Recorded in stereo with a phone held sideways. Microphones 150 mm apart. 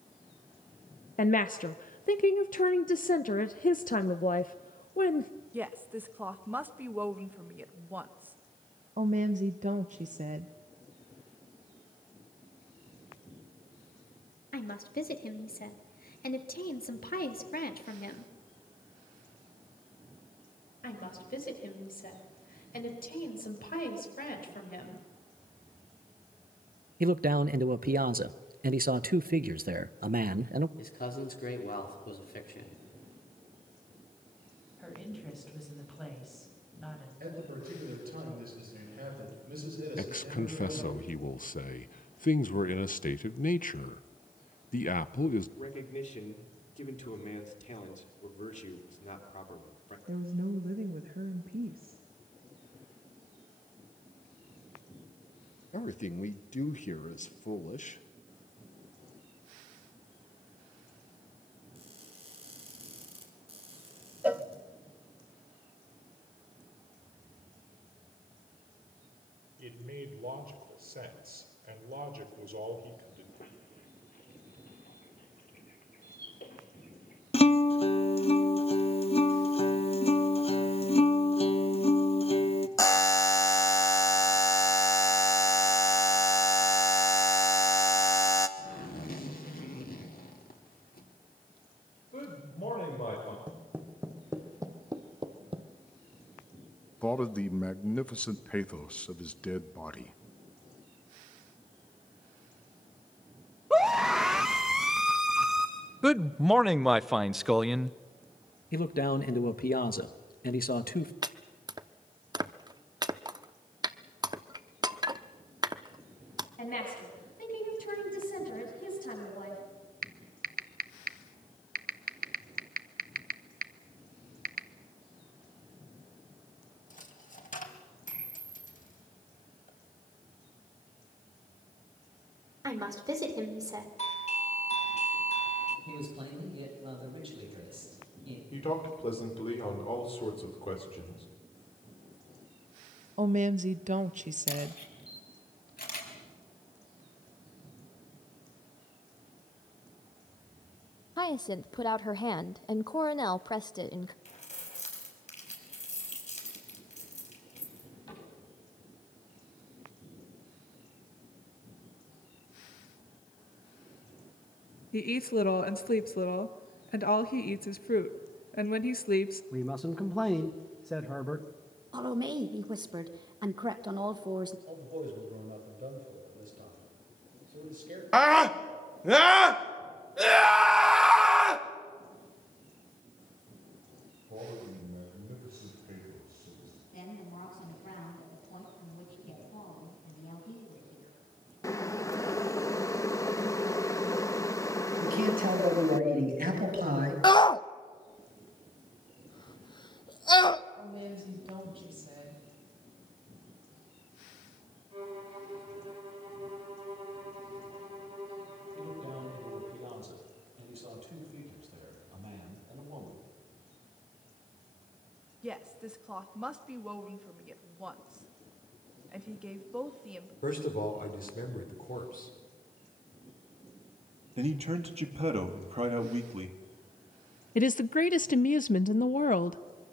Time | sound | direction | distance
1.2 | a woman speaking | 65° left (ahead or behind) | 0.7 m
5.5 | a woman speaking | 10° right (ahead or behind) | 1.2 m
9.0 | a woman speaking | 55° right (ahead or behind) | 0.8 m
14.5 | a woman speaking | 80° left | 2.5 m
20.8 | a woman speaking | 75° left (ahead or behind) | 5 m
27.0 | a man speaking | 75° right (ahead or behind) | 0.7 m
30.8 | a man speaking | 80° left | 4 m
34.8 | a woman speaking | centre (ahead or behind) | 8 m
37.2 | a man speaking | 85° right | 7.5 m
40.0 | a man speaking | 65° left (ahead or behind) | 0.9 m
45.6 | a man speaking | 55° left (ahead or behind) | 3 m
50.1 | a woman speaking | 85° right | 1.3 m
55.7 | a man speaking | 55° left (ahead or behind) | 1.1 m
61.8 | crushing | 40° right (ahead or behind) | 5 m
64.2 | a cowbell | 10° right (ahead or behind) | 1.1 m
69.6 | a man speaking | 90° right | 3.5 m
73.3 | a squeak | 75° left (ahead or behind) | 2 m
77.3 | a guitar | 40° left (ahead or behind) | 0.8 m
82.8 | a buzzer | 20° left (ahead or behind) | 1.1 m
88.6 | a zipper | 80° left | 3 m
92.1 | a man speaking | 60° left (ahead or behind) | 4.5 m
93.5 | footsteps | 10° right (ahead or behind) | 3 m
97.0 | a man speaking | 5° left (ahead or behind) | 0.8 m
103.7 | a scream | 5° right (ahead or behind) | 1.2 m
106.0 | a man speaking | centre (ahead or behind) | 0.5 m
108.7 | a man speaking | 80° left | 1.3 m
111.2 | chopping | 25° right (ahead or behind) | 0.8 m
116.6 | a woman speaking | 65° left (ahead or behind) | 9 m
120.0 | typing on a keyboard | 75° right (ahead or behind) | 0.8 m
126.9 | a dropped coin | 65° left (ahead or behind) | 2.5 m
132.6 | a woman speaking | 25° right (ahead or behind) | 4 m
134.0 | a doorbell | 45° left (ahead or behind) | 1.9 m
135.9 | a man speaking | 35° right (ahead or behind) | 9 m
138.5 | a man speaking | 40° left (ahead or behind) | 5 m
143.2 | a woman speaking | 55° right (ahead or behind) | 0.8 m
144.5 | a camera shutter | 80° left | 5 m
151.2 | a woman speaking | 30° left (ahead or behind) | 0.5 m
154.2 | keys jangling | 50° left (ahead or behind) | 4.5 m
158.1 | a cupboard door | 25° left (ahead or behind) | 8 m
164.9 | a woman speaking | 85° left | 1.0 m
169.5 | a man speaking | 5° left (ahead or behind) | 1.4 m
171.9 | a woman speaking | 30° right (ahead or behind) | 1.5 m
174.7 | a man speaking | 65° right (ahead or behind) | 7.5 m
178.1 | a scream | 5° right (ahead or behind) | 1.4 m
184.3 | a man speaking | 85° right | 5 m
186.9 | a woman speaking | 65° left (ahead or behind) | 8 m
191.6 | boiling | 20° left (ahead or behind) | 0.6 m
195.0 | a man speaking | 90° right | 7 m
197.2 | a shout | 30° left (ahead or behind) | 0.6 m
200.8 | a woman speaking | 40° right (ahead or behind) | 9 m
204.9 | a violin | 40° right (ahead or behind) | 6 m
208.8 | a man speaking | 45° right (ahead or behind) | 9 m
215.4 | a woman speaking | 5° right (ahead or behind) | 1.9 m
220.4 | a man speaking | 70° left (ahead or behind) | 5 m
224.4 | a man speaking | 45° right (ahead or behind) | 2 m
227.6 | a woman speaking | 60° left (ahead or behind) | 0.6 m